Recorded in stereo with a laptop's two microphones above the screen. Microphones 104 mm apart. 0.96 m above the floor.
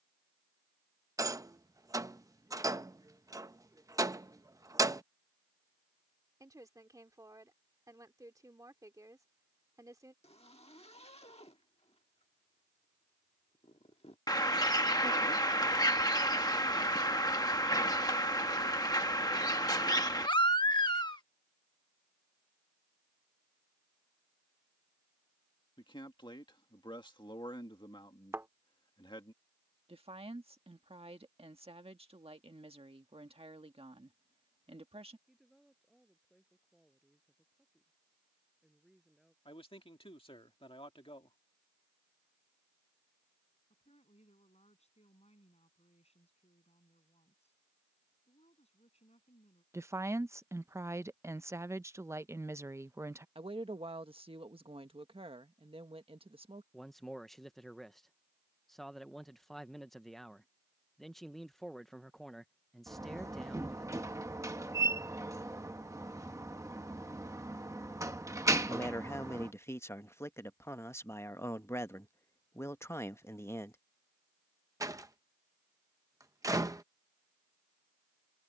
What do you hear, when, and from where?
1.2 s a rattle: 35° right (ahead or behind)
6.4 s a woman speaking: 35° right (ahead or behind)
10.2 s a zipper: 70° left (ahead or behind)
14.3 s a bird: 35° left (ahead or behind)
20.2 s a baby crying: 45° left (ahead or behind)
25.8 s a man speaking: 45° left (ahead or behind)
28.3 s a thud: 25° right (ahead or behind)
29.9 s a woman speaking: 65° right (ahead or behind)
35.3 s a woman speaking: centre (ahead or behind)
39.5 s a man speaking: 60° left (ahead or behind)
43.7 s a woman speaking: 85° left
49.7 s a woman speaking: 25° right (ahead or behind)
53.4 s a woman speaking: 60° right (ahead or behind)
56.7 s a man speaking: centre (ahead or behind)
62.9 s a door slam: 30° right (ahead or behind)
68.7 s a man speaking: 25° left (ahead or behind)
74.8 s a door slam: 30° right (ahead or behind)